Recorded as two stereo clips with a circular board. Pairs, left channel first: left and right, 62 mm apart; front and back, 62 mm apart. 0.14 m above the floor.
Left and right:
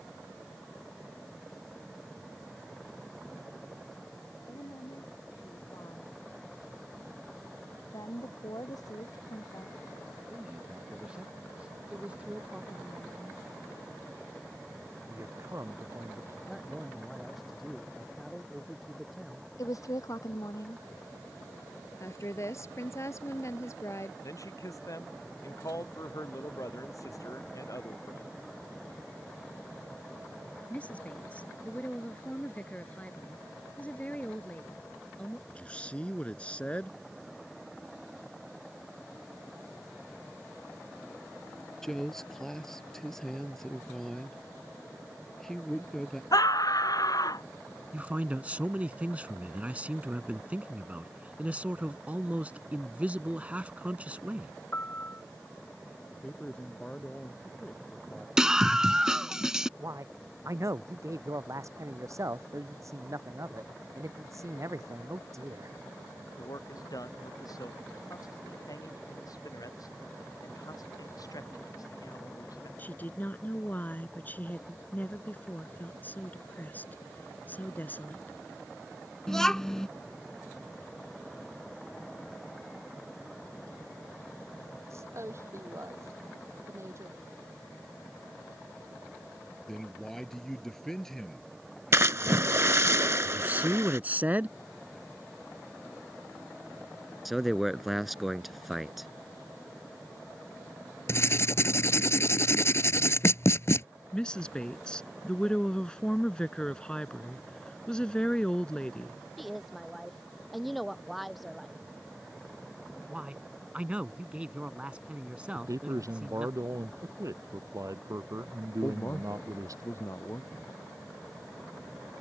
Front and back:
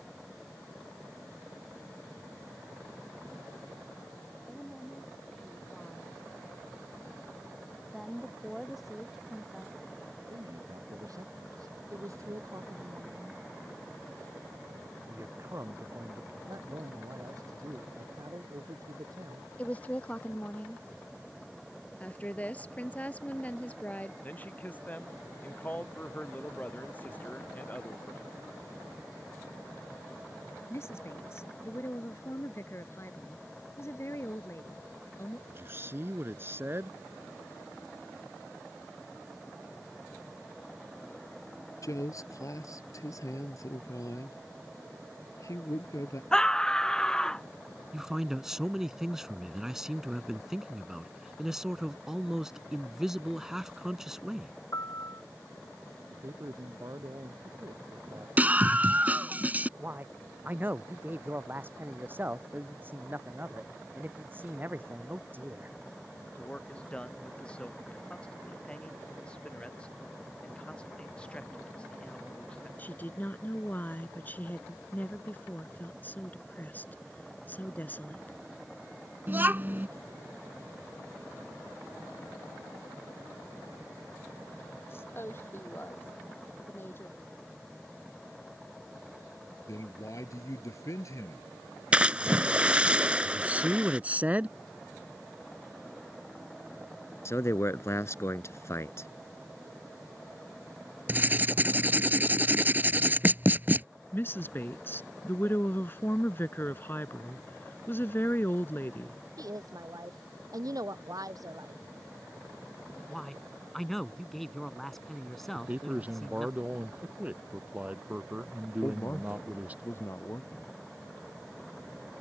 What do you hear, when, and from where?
4.5 s a woman speaking: 80° left
7.9 s a woman speaking: 90° left
10.3 s a man speaking: 165° right
11.9 s a woman speaking: 160° right
15.1 s a man speaking: 135° right
16.5 s a man speaking: straight behind
19.6 s a woman speaking: 65° left
22.0 s a woman speaking: 65° left
24.2 s a man speaking: 60° left
30.7 s a woman speaking: 30° left
35.5 s a man speaking: 150° left
41.8 s a woman speaking: 5° left
46.3 s a scream: 80° left
47.9 s a man speaking: 110° right
54.7 s a piano: 30° left
56.1 s a man speaking: 160° left
58.4 s a scream: 160° right
59.8 s a man speaking: 125° right
66.4 s a man speaking: 75° left
72.8 s a woman speaking: 45° left
79.3 s a child speaking: 165° left
84.9 s a woman speaking: 50° right
89.7 s a man speaking: 10° left
91.9 s a splash: 115° right
93.2 s a man speaking: 135° right
97.2 s a man speaking: straight ahead
101.1 s writing: 125° left
104.1 s a woman speaking: 25° left
109.4 s a woman speaking: straight behind
113.1 s a man speaking: 80° right
115.5 s a man speaking: 115° right
118.8 s a man speaking: 45° left